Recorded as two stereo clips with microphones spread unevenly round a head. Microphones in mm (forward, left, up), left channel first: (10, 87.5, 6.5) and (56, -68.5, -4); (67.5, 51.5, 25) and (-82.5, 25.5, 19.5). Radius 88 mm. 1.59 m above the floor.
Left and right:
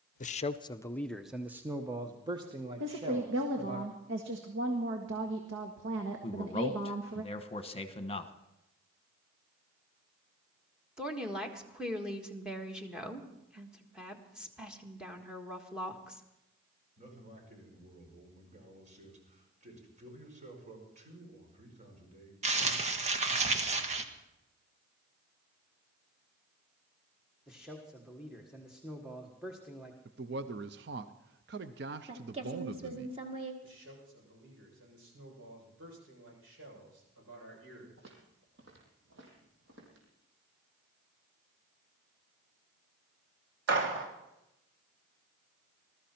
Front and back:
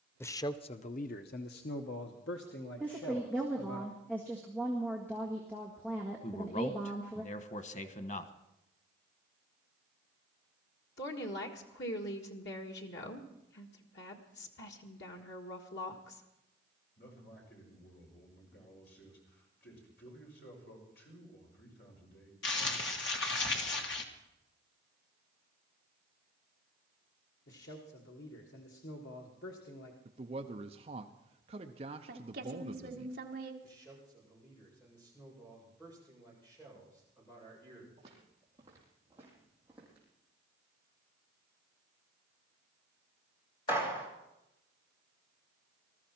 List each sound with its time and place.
0.2 s a man speaking: 80° left, 0.6 m; by 3.8 s 20° right, 1.9 m
2.8 s a woman speaking: 70° right, 1.6 m
6.2 s a man speaking: 50° left, 1.3 m
11.0 s a woman speaking: 15° left, 1.7 m
17.0 s a man speaking: 25° right, 5 m
22.4 s crumpling: 25° right, 1.6 m
27.5 s a man speaking: 15° left, 1.6 m
30.1 s a man speaking: 110° right, 0.6 m
32.1 s a woman speaking: 135° right, 1.9 m
33.6 s a man speaking: 70° right, 7.5 m
38.0 s footsteps: 105° right, 3.5 m; by 40.0 s 85° right, 4.5 m
43.7 s a gunshot: 60° right, 3 m